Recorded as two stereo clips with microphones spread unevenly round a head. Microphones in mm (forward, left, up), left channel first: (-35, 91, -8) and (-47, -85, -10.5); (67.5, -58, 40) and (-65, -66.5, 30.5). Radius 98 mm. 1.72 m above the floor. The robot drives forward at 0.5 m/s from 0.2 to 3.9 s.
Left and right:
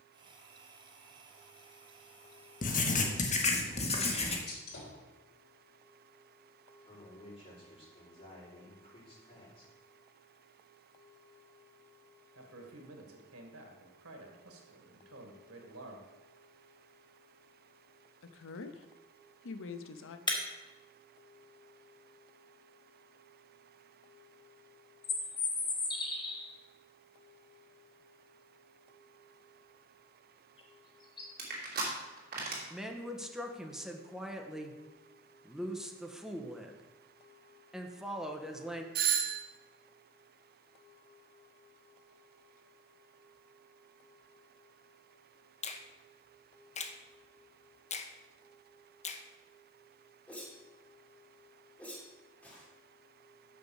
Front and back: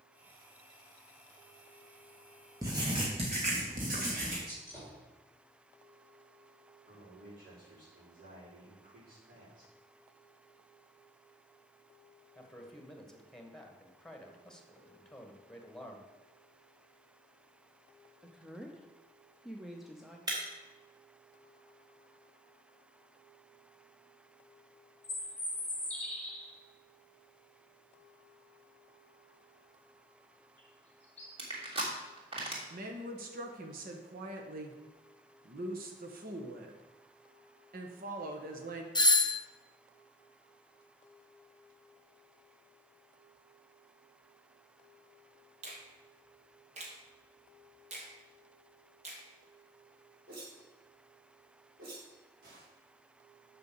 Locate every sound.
2.6 s writing: 110° left, 1.3 m; by 4.4 s 135° left, 1.6 m
4.5 s a gunshot: 115° left, 3.5 m
6.9 s a man speaking: 145° left, 5.5 m
12.3 s a man speaking: 85° right, 2.0 m
18.2 s a woman speaking: 95° left, 0.7 m
20.3 s breaking glass: 125° left, 1.4 m
25.0 s a bird: 65° left, 1.7 m
31.4 s crushing: 130° right, 3 m
32.7 s a woman speaking: straight behind, 1.0 m
39.0 s a doorbell: 55° right, 0.6 m
45.6 s a finger snap: 130° left, 0.9 m
50.3 s a whoosh: 165° left, 3 m